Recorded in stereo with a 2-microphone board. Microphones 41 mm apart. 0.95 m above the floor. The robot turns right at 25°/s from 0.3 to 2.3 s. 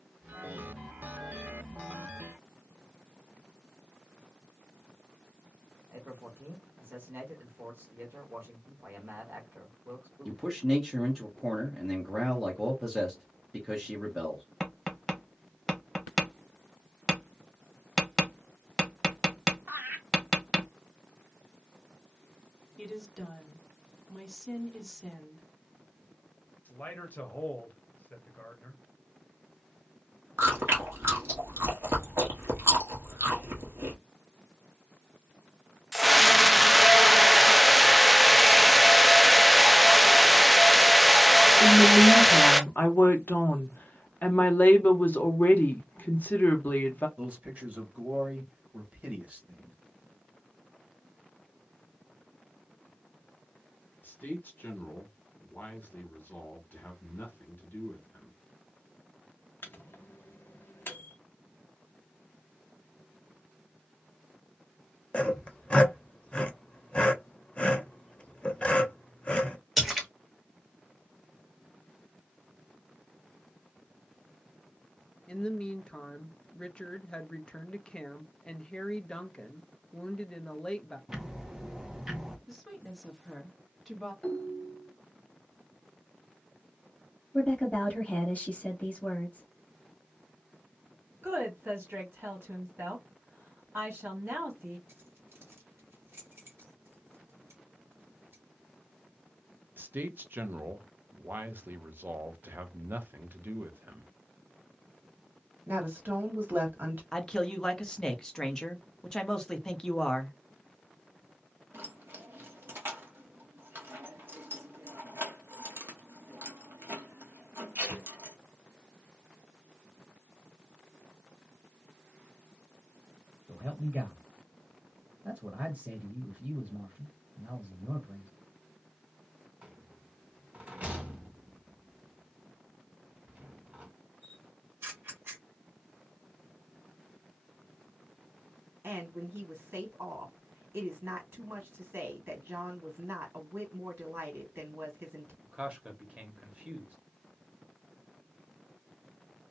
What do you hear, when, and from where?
5.9 s a man speaking: 60° right (ahead or behind), 1.1 m
10.2 s a man speaking: centre (ahead or behind), 0.9 m
14.6 s tapping: 5° left (ahead or behind), 0.9 m
19.7 s laughter: 50° right (ahead or behind), 1.0 m
22.8 s a woman speaking: 10° left (ahead or behind), 1.1 m
26.6 s a man speaking: 45° left (ahead or behind), 0.8 m
30.4 s chewing: 75° right (ahead or behind), 0.9 m
35.9 s a scream: 5° right (ahead or behind), 0.7 m
41.6 s a woman speaking: 50° left (ahead or behind), 0.7 m
47.2 s a man speaking: 40° right (ahead or behind), 1.3 m
54.0 s a man speaking: 50° left (ahead or behind), 1.2 m
59.6 s a microwave: 65° left (ahead or behind), 0.7 m
65.1 s sawing: 30° left (ahead or behind), 0.6 m
69.8 s a splash: 5° right (ahead or behind), 1.0 m
75.3 s a woman speaking: 20° left (ahead or behind), 0.5 m
81.1 s ticking: 15° right (ahead or behind), 0.6 m
82.5 s a woman speaking: centre (ahead or behind), 1.0 m
84.2 s a ringtone: 15° left (ahead or behind), 1.3 m
87.3 s a woman speaking: 30° left (ahead or behind), 1.3 m
91.2 s a woman speaking: 75° right (ahead or behind), 1.5 m
94.9 s keys jangling: 85° right, 1.0 m
99.8 s a man speaking: 60° right (ahead or behind), 0.5 m
105.7 s a woman speaking: 55° right (ahead or behind), 1.3 m
107.1 s a man speaking: 20° left (ahead or behind), 0.7 m
111.7 s keys jangling: 70° right (ahead or behind), 0.8 m
117.8 s tape being pulled: 65° right (ahead or behind), 1.4 m
123.5 s a man speaking: 35° right (ahead or behind), 1.0 m
129.6 s a rattle: 40° right (ahead or behind), 1.3 m
134.2 s a camera shutter: 65° right (ahead or behind), 1.5 m
138.8 s a woman speaking: 75° right (ahead or behind), 1.6 m
145.4 s a man speaking: 35° right (ahead or behind), 0.9 m